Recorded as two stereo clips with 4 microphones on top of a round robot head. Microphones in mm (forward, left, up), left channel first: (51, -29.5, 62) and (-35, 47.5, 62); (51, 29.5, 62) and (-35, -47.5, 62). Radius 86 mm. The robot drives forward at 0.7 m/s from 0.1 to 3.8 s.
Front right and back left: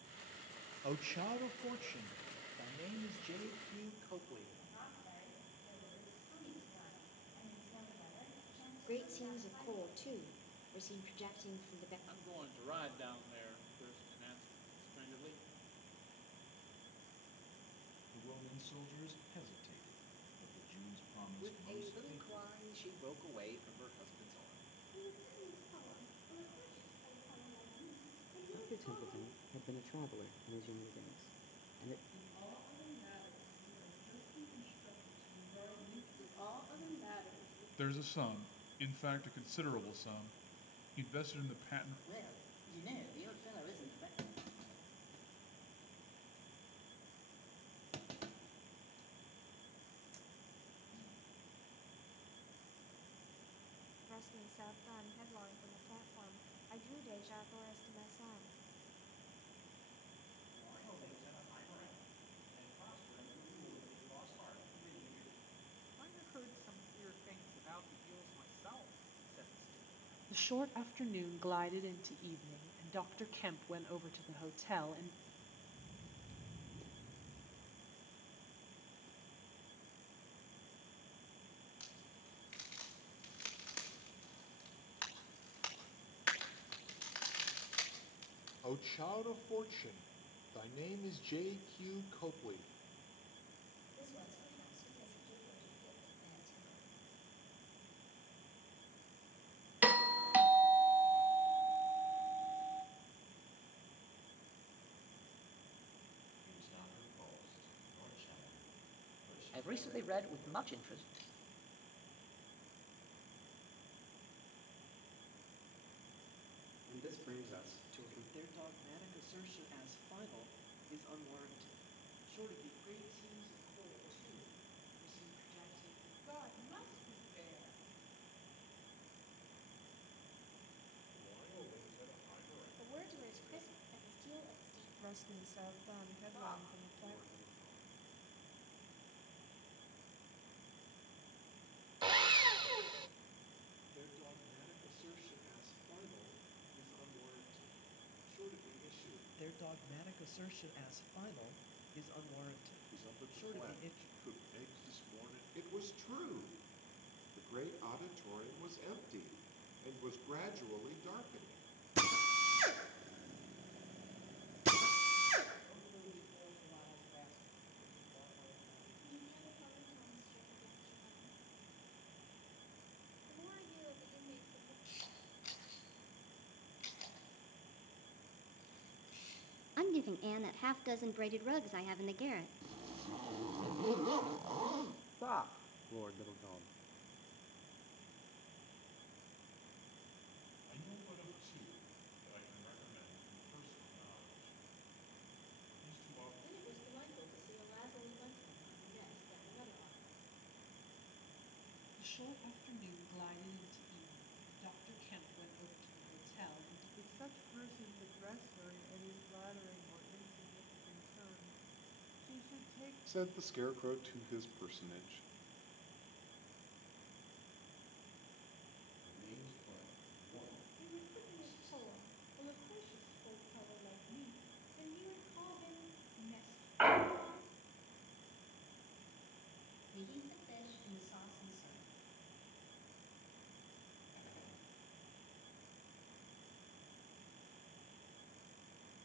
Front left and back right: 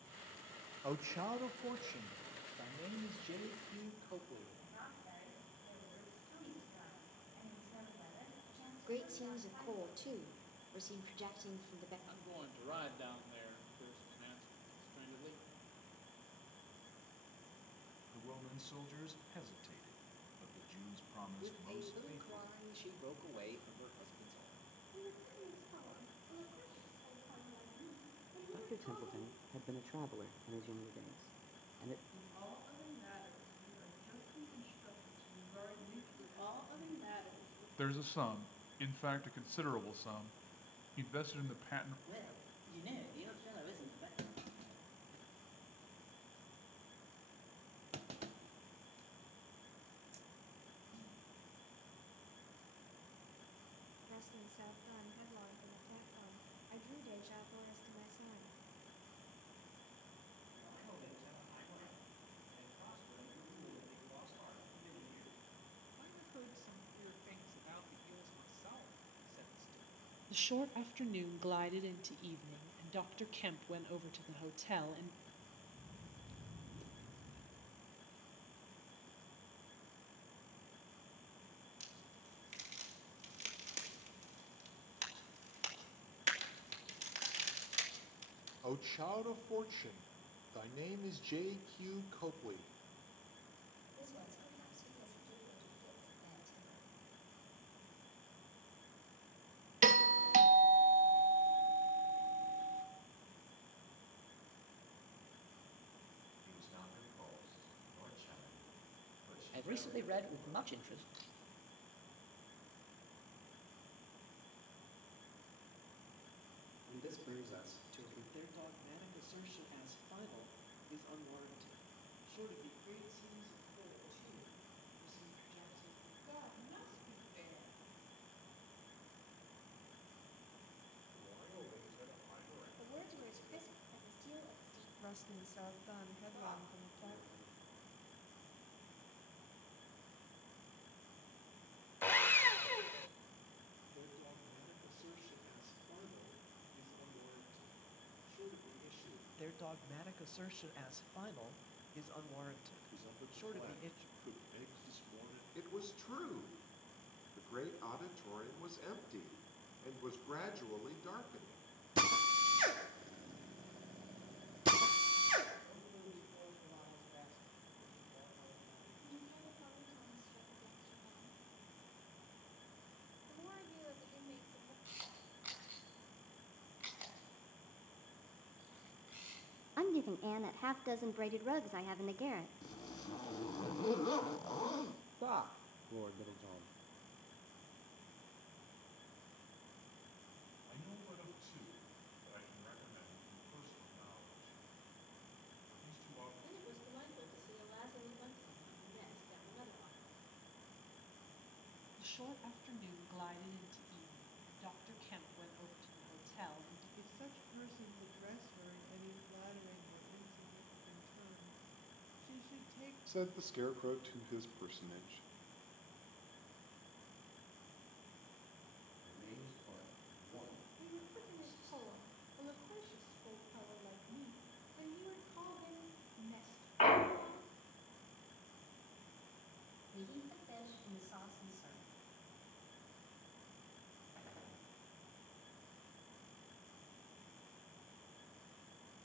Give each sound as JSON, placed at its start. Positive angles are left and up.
{"t": 0.8, "sound": "a man speaking", "azimuth_deg": 145, "distance_m": 0.8}
{"t": 4.6, "sound": "a woman speaking", "azimuth_deg": -100, "distance_m": 7.5}
{"t": 8.9, "sound": "a woman speaking", "azimuth_deg": -85, "distance_m": 1.9}
{"t": 12.1, "sound": "a man speaking", "azimuth_deg": 175, "distance_m": 2.5}
{"t": 18.1, "sound": "a man speaking", "azimuth_deg": -55, "distance_m": 1.7}
{"t": 21.4, "sound": "a man speaking", "azimuth_deg": 180, "distance_m": 1.8}
{"t": 24.9, "sound": "a woman speaking", "azimuth_deg": -95, "distance_m": 4.5}
{"t": 28.5, "sound": "a man speaking", "azimuth_deg": -60, "distance_m": 0.6}
{"t": 32.1, "sound": "a woman speaking", "azimuth_deg": -65, "distance_m": 10.0}
{"t": 36.2, "sound": "a woman speaking", "azimuth_deg": -110, "distance_m": 4.0}
{"t": 37.8, "sound": "a man speaking", "azimuth_deg": -35, "distance_m": 0.8}
{"t": 42.1, "sound": "a man speaking", "azimuth_deg": -105, "distance_m": 4.5}
{"t": 44.2, "sound": "a clunk", "azimuth_deg": 180, "distance_m": 0.5}
{"t": 50.9, "sound": "a snare drum", "azimuth_deg": -115, "distance_m": 5.5}
{"t": 54.1, "sound": "a woman speaking", "azimuth_deg": -135, "distance_m": 1.8}
{"t": 60.5, "sound": "a man speaking", "azimuth_deg": -115, "distance_m": 9.0}
{"t": 66.0, "sound": "a woman speaking", "azimuth_deg": -150, "distance_m": 1.9}
{"t": 70.3, "sound": "a woman speaking", "azimuth_deg": -155, "distance_m": 0.8}
{"t": 75.2, "sound": "footsteps", "azimuth_deg": -40, "distance_m": 1.7}
{"t": 81.8, "sound": "a crack", "azimuth_deg": -120, "distance_m": 3.0}
{"t": 88.6, "sound": "a man speaking", "azimuth_deg": -90, "distance_m": 1.3}
{"t": 94.0, "sound": "a woman speaking", "azimuth_deg": -95, "distance_m": 9.5}
{"t": 99.8, "sound": "a doorbell", "azimuth_deg": -145, "distance_m": 0.8}
{"t": 106.4, "sound": "a man speaking", "azimuth_deg": -85, "distance_m": 8.5}
{"t": 109.5, "sound": "a man speaking", "azimuth_deg": -140, "distance_m": 1.3}
{"t": 111.1, "sound": "a camera shutter", "azimuth_deg": -80, "distance_m": 2.5}
{"t": 116.9, "sound": "a man speaking", "azimuth_deg": 175, "distance_m": 4.0}
{"t": 118.3, "sound": "a man speaking", "azimuth_deg": 175, "distance_m": 2.5}
{"t": 122.8, "sound": "a woman speaking", "azimuth_deg": -175, "distance_m": 7.5}
{"t": 126.2, "sound": "a woman speaking", "azimuth_deg": -140, "distance_m": 9.5}
{"t": 131.1, "sound": "a man speaking", "azimuth_deg": -90, "distance_m": 6.5}
{"t": 132.8, "sound": "a woman speaking", "azimuth_deg": 180, "distance_m": 4.5}
{"t": 135.0, "sound": "a woman speaking", "azimuth_deg": 125, "distance_m": 1.3}
{"t": 136.3, "sound": "a man speaking", "azimuth_deg": -115, "distance_m": 3.5}
{"t": 142.0, "sound": "sawing", "azimuth_deg": 110, "distance_m": 0.6}
{"t": 143.9, "sound": "a man speaking", "azimuth_deg": -170, "distance_m": 6.5}
{"t": 149.4, "sound": "a man speaking", "azimuth_deg": -45, "distance_m": 0.8}
{"t": 152.9, "sound": "a man speaking", "azimuth_deg": 180, "distance_m": 1.9}
{"t": 155.6, "sound": "a man speaking", "azimuth_deg": 125, "distance_m": 2.5}
{"t": 162.0, "sound": "a drill", "azimuth_deg": 170, "distance_m": 2.5}
{"t": 165.6, "sound": "a man speaking", "azimuth_deg": -105, "distance_m": 9.5}
{"t": 169.0, "sound": "a woman speaking", "azimuth_deg": -90, "distance_m": 5.5}
{"t": 173.3, "sound": "a woman speaking", "azimuth_deg": 140, "distance_m": 1.8}
{"t": 174.8, "sound": "a camera shutter", "azimuth_deg": -65, "distance_m": 5.5}
{"t": 179.8, "sound": "a woman speaking", "azimuth_deg": 150, "distance_m": 0.6}
{"t": 182.6, "sound": "a zipper", "azimuth_deg": 100, "distance_m": 0.9}
{"t": 185.2, "sound": "a man speaking", "azimuth_deg": -115, "distance_m": 0.7}
{"t": 190.7, "sound": "a man speaking", "azimuth_deg": -85, "distance_m": 9.0}
{"t": 196.4, "sound": "a woman speaking", "azimuth_deg": -90, "distance_m": 7.0}
{"t": 202.0, "sound": "a woman speaking", "azimuth_deg": -60, "distance_m": 2.0}
{"t": 207.0, "sound": "a woman speaking", "azimuth_deg": -150, "distance_m": 1.7}
{"t": 213.1, "sound": "a man speaking", "azimuth_deg": 175, "distance_m": 1.2}
{"t": 219.0, "sound": "a man speaking", "azimuth_deg": -70, "distance_m": 6.5}
{"t": 220.8, "sound": "a woman speaking", "azimuth_deg": -80, "distance_m": 2.0}
{"t": 226.8, "sound": "a clunk", "azimuth_deg": 70, "distance_m": 0.7}
{"t": 229.9, "sound": "a woman speaking", "azimuth_deg": -75, "distance_m": 7.5}
{"t": 234.2, "sound": "a gunshot", "azimuth_deg": -65, "distance_m": 3.0}